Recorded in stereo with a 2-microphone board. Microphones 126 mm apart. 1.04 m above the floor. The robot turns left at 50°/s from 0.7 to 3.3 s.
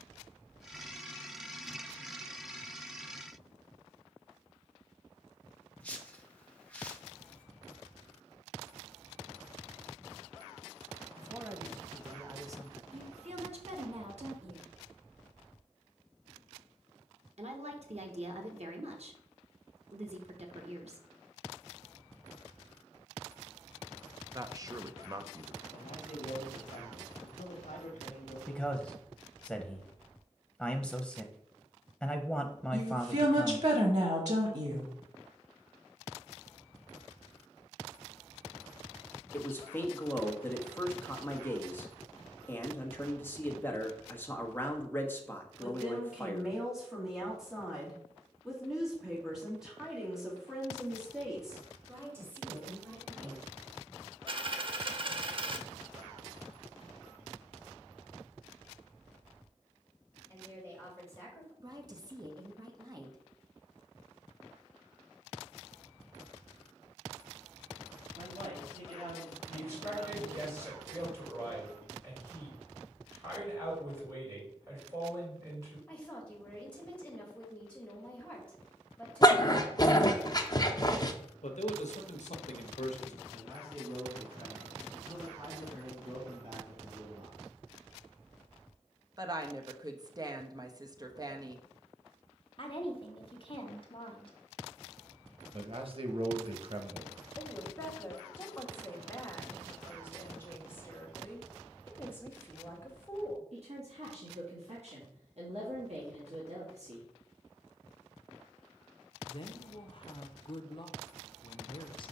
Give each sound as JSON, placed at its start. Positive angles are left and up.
{"t": 5.8, "sound": "a whoosh", "side_deg": 10, "distance_m": 0.7}
{"t": 11.2, "sound": "a man speaking", "side_deg": -25, "distance_m": 0.8}
{"t": 12.9, "sound": "a woman speaking", "side_deg": -60, "distance_m": 1.4}
{"t": 17.4, "sound": "a woman speaking", "side_deg": -60, "distance_m": 1.1}
{"t": 24.3, "sound": "a man speaking", "side_deg": -30, "distance_m": 0.5}
{"t": 25.7, "sound": "a man speaking", "side_deg": 80, "distance_m": 1.1}
{"t": 28.5, "sound": "a man speaking", "side_deg": 5, "distance_m": 0.6}
{"t": 32.7, "sound": "a woman speaking", "side_deg": -65, "distance_m": 1.5}
{"t": 39.3, "sound": "a man speaking", "side_deg": 15, "distance_m": 1.2}
{"t": 45.6, "sound": "a woman speaking", "side_deg": -5, "distance_m": 2.5}
{"t": 51.9, "sound": "a woman speaking", "side_deg": -20, "distance_m": 4.0}
{"t": 54.3, "sound": "a dropped coin", "side_deg": -45, "distance_m": 0.6}
{"t": 60.3, "sound": "a woman speaking", "side_deg": -25, "distance_m": 4.0}
{"t": 61.6, "sound": "a woman speaking", "side_deg": -35, "distance_m": 1.1}
{"t": 68.2, "sound": "a man speaking", "side_deg": -65, "distance_m": 2.0}
{"t": 69.5, "sound": "a man speaking", "side_deg": -20, "distance_m": 4.0}
{"t": 75.9, "sound": "a woman speaking", "side_deg": 10, "distance_m": 2.5}
{"t": 79.2, "sound": "a dog barking", "side_deg": 30, "distance_m": 0.6}
{"t": 81.4, "sound": "a man speaking", "side_deg": 70, "distance_m": 1.0}
{"t": 83.3, "sound": "a man speaking", "side_deg": -60, "distance_m": 3.0}
{"t": 89.2, "sound": "a woman speaking", "side_deg": -35, "distance_m": 0.9}
{"t": 92.6, "sound": "a woman speaking", "side_deg": 45, "distance_m": 1.5}
{"t": 95.5, "sound": "a man speaking", "side_deg": -50, "distance_m": 0.9}
{"t": 97.4, "sound": "a woman speaking", "side_deg": 15, "distance_m": 1.8}
{"t": 103.5, "sound": "a woman speaking", "side_deg": -60, "distance_m": 1.9}
{"t": 109.3, "sound": "a woman speaking", "side_deg": 45, "distance_m": 0.6}